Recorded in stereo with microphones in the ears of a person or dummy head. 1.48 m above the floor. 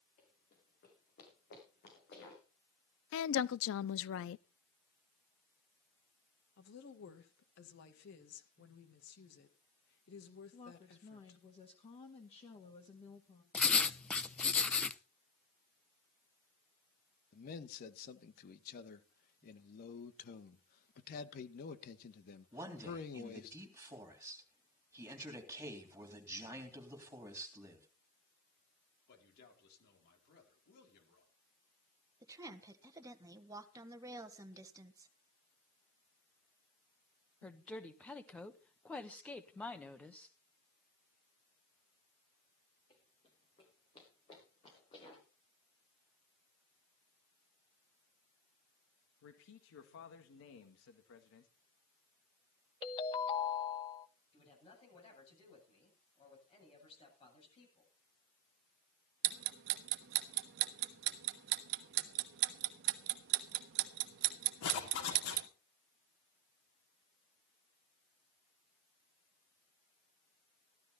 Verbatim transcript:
And Uncle John was right. Of little worth as life is when we misuse it, it is worth Walker's that effort. Mind was as calm and shallow as a mill pond. The men said something to each other in a low tone, but Tad paid no attention to them. One day, in away. the deep forest, he entered a cave where the giant of the forest lived. But you doubtless know my brother, William Rowe. The tramp had evidently walked on the rail some distance. Her dirty petticoat quite escaped my notice. Repeat your father's name, said the president. You would have nothing whatever to do with me, or with any of her stepfather's people.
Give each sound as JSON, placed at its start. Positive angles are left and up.
{"t": 0.2, "sound": "running footsteps", "side_deg": 50, "distance_m": 5.5}
{"t": 3.1, "sound": "a woman speaking", "side_deg": 75, "distance_m": 0.5}
{"t": 6.6, "sound": "a woman speaking", "side_deg": 65, "distance_m": 1.7}
{"t": 10.5, "sound": "a woman speaking", "side_deg": 35, "distance_m": 1.8}
{"t": 13.5, "sound": "writing", "side_deg": 5, "distance_m": 0.7}
{"t": 17.3, "sound": "a man speaking", "side_deg": 50, "distance_m": 1.4}
{"t": 22.5, "sound": "a man speaking", "side_deg": -20, "distance_m": 4.0}
{"t": 29.1, "sound": "a man speaking", "side_deg": 55, "distance_m": 4.0}
{"t": 32.2, "sound": "a woman speaking", "side_deg": -25, "distance_m": 1.4}
{"t": 37.4, "sound": "a woman speaking", "side_deg": 15, "distance_m": 1.2}
{"t": 42.9, "sound": "running footsteps", "side_deg": 30, "distance_m": 4.0}
{"t": 49.2, "sound": "a man speaking", "side_deg": 75, "distance_m": 1.7}
{"t": 52.8, "sound": "a ringtone", "side_deg": 25, "distance_m": 1.0}
{"t": 54.3, "sound": "a man speaking", "side_deg": 30, "distance_m": 8.5}
{"t": 59.2, "sound": "ticking", "side_deg": -60, "distance_m": 1.2}
{"t": 64.6, "sound": "a zipper", "side_deg": 80, "distance_m": 3.5}